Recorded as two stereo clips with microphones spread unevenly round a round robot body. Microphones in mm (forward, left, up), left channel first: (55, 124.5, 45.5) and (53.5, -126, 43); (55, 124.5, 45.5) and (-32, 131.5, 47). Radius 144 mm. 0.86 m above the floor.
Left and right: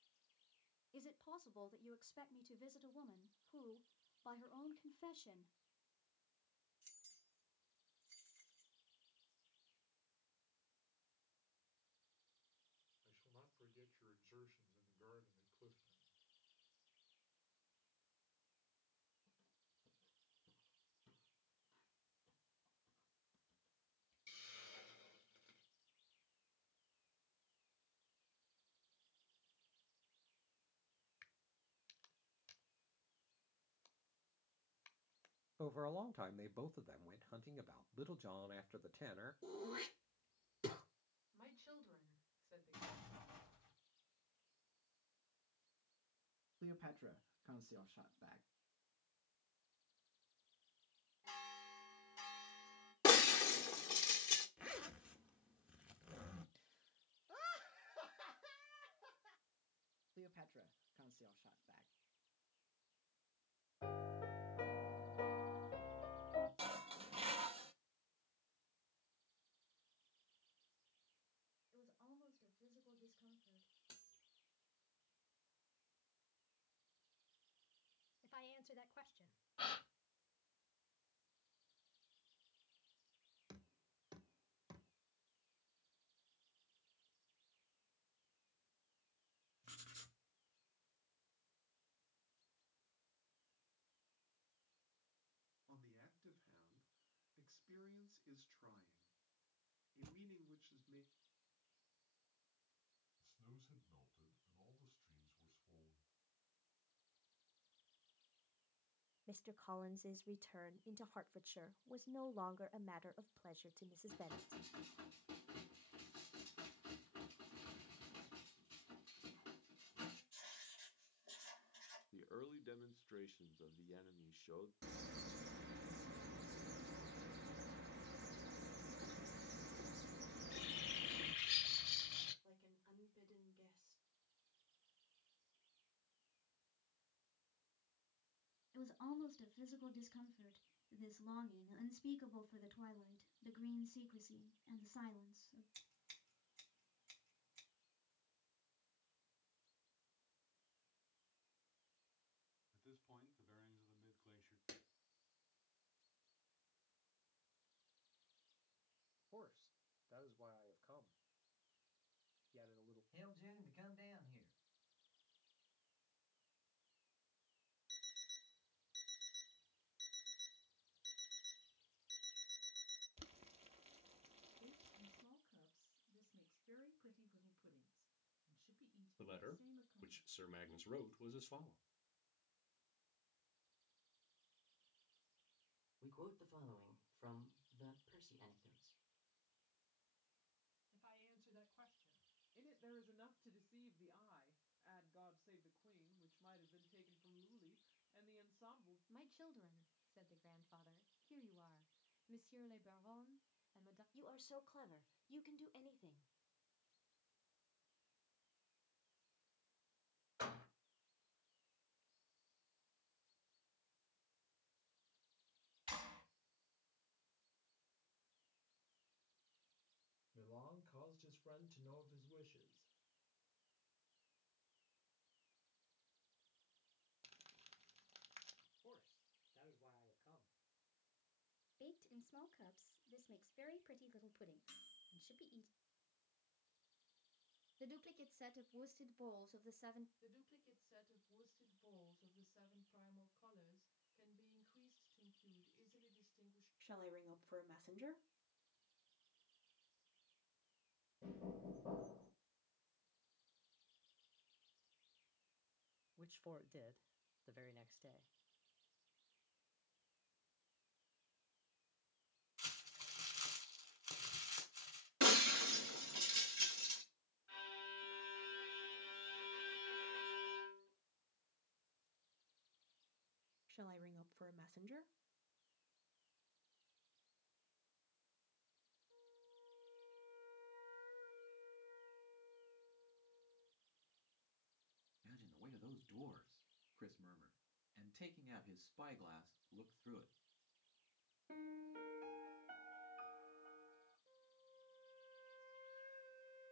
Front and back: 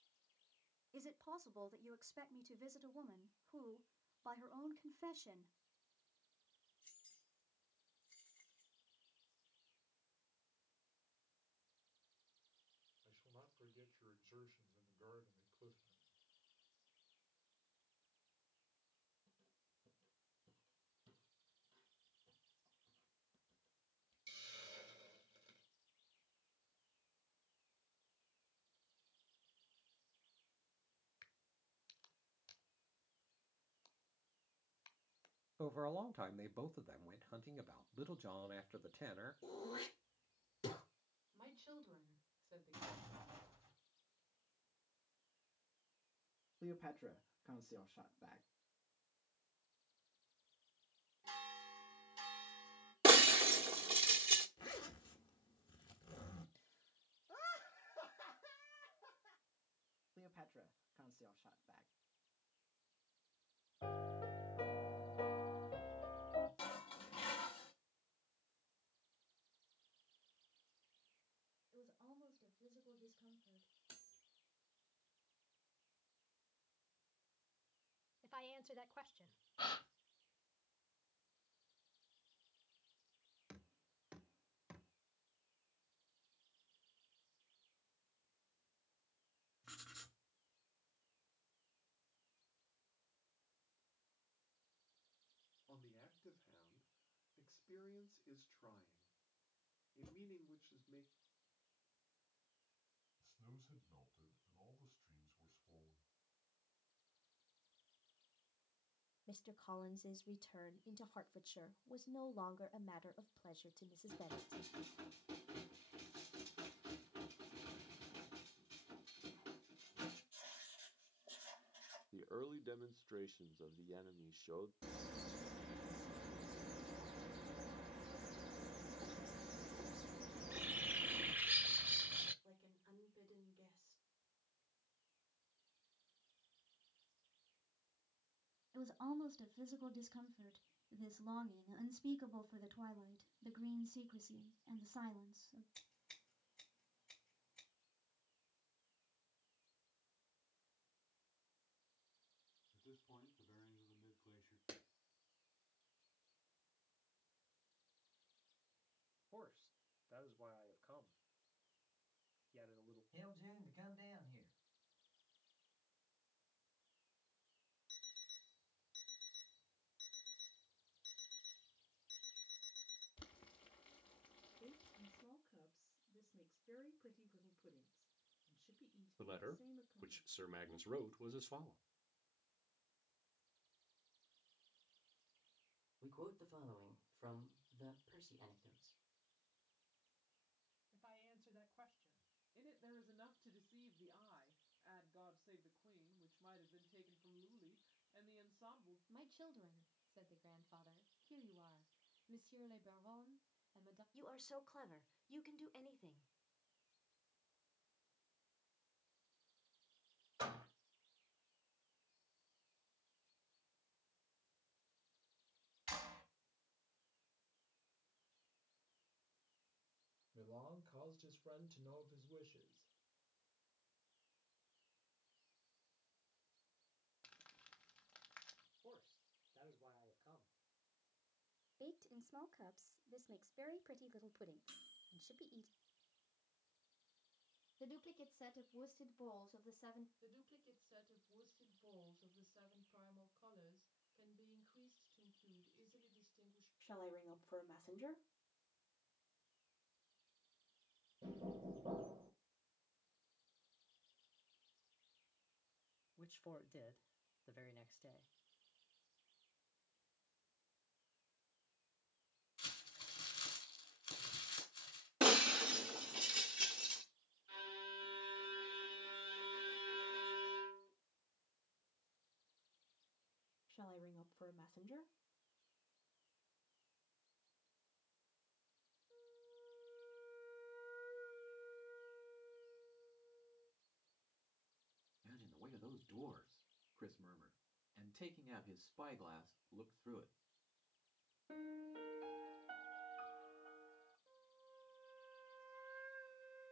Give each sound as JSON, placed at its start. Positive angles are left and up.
{"t": 0.9, "sound": "a woman speaking", "azimuth_deg": 150, "distance_m": 0.7}
{"t": 6.8, "sound": "keys jangling", "azimuth_deg": -65, "distance_m": 2.0}
{"t": 13.0, "sound": "a man speaking", "azimuth_deg": -170, "distance_m": 3.5}
{"t": 19.3, "sound": "a squeak", "azimuth_deg": -175, "distance_m": 3.5}
{"t": 24.3, "sound": "a hiss", "azimuth_deg": -175, "distance_m": 3.0}
{"t": 31.2, "sound": "a crack", "azimuth_deg": 10, "distance_m": 1.1}
{"t": 35.6, "sound": "a man speaking", "azimuth_deg": -160, "distance_m": 0.5}
{"t": 39.4, "sound": "throat clearing", "azimuth_deg": -20, "distance_m": 2.5}
{"t": 41.3, "sound": "a woman speaking", "azimuth_deg": -170, "distance_m": 4.0}
{"t": 42.7, "sound": "an explosion", "azimuth_deg": -165, "distance_m": 3.0}
{"t": 46.6, "sound": "a man speaking", "azimuth_deg": -100, "distance_m": 0.8}
{"t": 51.2, "sound": "a bell", "azimuth_deg": -170, "distance_m": 2.5}
{"t": 53.0, "sound": "breaking glass", "azimuth_deg": 170, "distance_m": 0.9}
{"t": 54.6, "sound": "a zipper", "azimuth_deg": -5, "distance_m": 1.1}
{"t": 56.5, "sound": "laughter", "azimuth_deg": -5, "distance_m": 0.9}
{"t": 60.2, "sound": "a man speaking", "azimuth_deg": -120, "distance_m": 0.7}
{"t": 63.8, "sound": "a piano", "azimuth_deg": 15, "distance_m": 1.1}
{"t": 66.6, "sound": "dishes clattering", "azimuth_deg": -20, "distance_m": 0.5}
{"t": 71.7, "sound": "a woman speaking", "azimuth_deg": -170, "distance_m": 3.5}
{"t": 73.9, "sound": "cutlery clinking", "azimuth_deg": -165, "distance_m": 1.5}
{"t": 78.2, "sound": "a woman speaking", "azimuth_deg": 100, "distance_m": 0.8}
{"t": 79.6, "sound": "a gasp", "azimuth_deg": 20, "distance_m": 1.1}
{"t": 83.5, "sound": "knocking", "azimuth_deg": -130, "distance_m": 0.6}
{"t": 89.6, "sound": "writing", "azimuth_deg": -110, "distance_m": 0.6}
{"t": 95.7, "sound": "a man speaking", "azimuth_deg": -50, "distance_m": 2.5}
{"t": 100.0, "sound": "a thud", "azimuth_deg": -75, "distance_m": 0.5}
{"t": 103.2, "sound": "a man speaking", "azimuth_deg": -160, "distance_m": 4.5}
{"t": 109.3, "sound": "a woman speaking", "azimuth_deg": -10, "distance_m": 0.5}
{"t": 114.1, "sound": "dishes clattering", "azimuth_deg": -160, "distance_m": 4.5}
{"t": 120.3, "sound": "writing", "azimuth_deg": -145, "distance_m": 3.5}
{"t": 122.1, "sound": "a man speaking", "azimuth_deg": 135, "distance_m": 0.6}
{"t": 124.8, "sound": "a bird", "azimuth_deg": -145, "distance_m": 0.5}
{"t": 130.3, "sound": "a bird", "azimuth_deg": 105, "distance_m": 0.7}
{"t": 132.4, "sound": "a woman speaking", "azimuth_deg": -165, "distance_m": 3.5}
{"t": 138.7, "sound": "a woman speaking", "azimuth_deg": 150, "distance_m": 1.4}
{"t": 145.7, "sound": "scissors", "azimuth_deg": -90, "distance_m": 1.9}
{"t": 152.7, "sound": "a man speaking", "azimuth_deg": -5, "distance_m": 2.5}
{"t": 154.7, "sound": "a clap", "azimuth_deg": -145, "distance_m": 1.5}
{"t": 159.3, "sound": "a man speaking", "azimuth_deg": -150, "distance_m": 0.8}
{"t": 163.1, "sound": "a man speaking", "azimuth_deg": -165, "distance_m": 4.5}
{"t": 167.9, "sound": "an alarm clock", "azimuth_deg": 0, "distance_m": 1.0}
{"t": 173.2, "sound": "boiling", "azimuth_deg": -25, "distance_m": 0.6}
{"t": 174.6, "sound": "a woman speaking", "azimuth_deg": -100, "distance_m": 1.7}
{"t": 179.2, "sound": "a man speaking", "azimuth_deg": 150, "distance_m": 0.8}
{"t": 186.0, "sound": "a man speaking", "azimuth_deg": -165, "distance_m": 3.5}
{"t": 190.9, "sound": "a woman speaking", "azimuth_deg": -120, "distance_m": 1.9}
{"t": 192.6, "sound": "a woman speaking", "azimuth_deg": -170, "distance_m": 1.1}
{"t": 199.1, "sound": "a woman speaking", "azimuth_deg": -175, "distance_m": 0.9}
{"t": 204.1, "sound": "a woman speaking", "azimuth_deg": 65, "distance_m": 0.9}
{"t": 210.4, "sound": "a door slam", "azimuth_deg": -165, "distance_m": 4.5}
{"t": 215.9, "sound": "a clap", "azimuth_deg": -160, "distance_m": 4.0}
{"t": 220.3, "sound": "a man speaking", "azimuth_deg": 160, "distance_m": 3.0}
{"t": 227.2, "sound": "crumpling", "azimuth_deg": -60, "distance_m": 0.7}
{"t": 228.8, "sound": "a man speaking", "azimuth_deg": 155, "distance_m": 2.5}
{"t": 231.8, "sound": "a woman speaking", "azimuth_deg": 135, "distance_m": 0.8}
{"t": 234.7, "sound": "a microwave", "azimuth_deg": 165, "distance_m": 3.5}
{"t": 237.8, "sound": "a woman speaking", "azimuth_deg": -40, "distance_m": 1.1}
{"t": 240.2, "sound": "a woman speaking", "azimuth_deg": 165, "distance_m": 3.5}
{"t": 246.8, "sound": "a woman speaking", "azimuth_deg": -45, "distance_m": 2.0}
{"t": 251.2, "sound": "knocking", "azimuth_deg": -175, "distance_m": 3.5}
{"t": 256.2, "sound": "a man speaking", "azimuth_deg": -20, "distance_m": 0.7}
{"t": 262.6, "sound": "crumpling", "azimuth_deg": -15, "distance_m": 2.5}
{"t": 265.2, "sound": "breaking glass", "azimuth_deg": -140, "distance_m": 1.4}
{"t": 267.5, "sound": "a violin", "azimuth_deg": -170, "distance_m": 4.5}
{"t": 273.7, "sound": "a woman speaking", "azimuth_deg": -40, "distance_m": 0.7}
{"t": 279.1, "sound": "a flute", "azimuth_deg": -85, "distance_m": 2.5}
{"t": 285.2, "sound": "a man speaking", "azimuth_deg": -135, "distance_m": 1.4}
{"t": 291.5, "sound": "a piano", "azimuth_deg": -155, "distance_m": 0.7}
{"t": 294.3, "sound": "a flute", "azimuth_deg": -135, "distance_m": 1.1}